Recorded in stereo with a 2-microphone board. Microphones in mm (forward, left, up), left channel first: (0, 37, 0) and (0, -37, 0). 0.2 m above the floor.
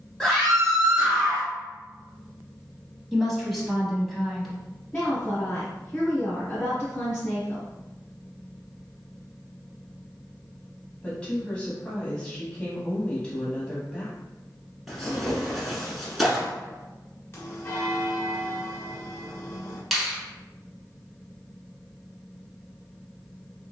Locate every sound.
0.2 s a scream: 5° left (ahead or behind), 1.6 m; by 1.5 s 10° right (ahead or behind), 2.0 m
3.1 s a woman speaking: centre (ahead or behind), 1.0 m
4.9 s a woman speaking: 25° left (ahead or behind), 1.6 m
11.0 s a woman speaking: 15° left (ahead or behind), 1.1 m
14.9 s tearing paper: centre (ahead or behind), 1.0 m
17.3 s a bell: 40° left (ahead or behind), 1.4 m
19.9 s a finger snap: centre (ahead or behind), 0.8 m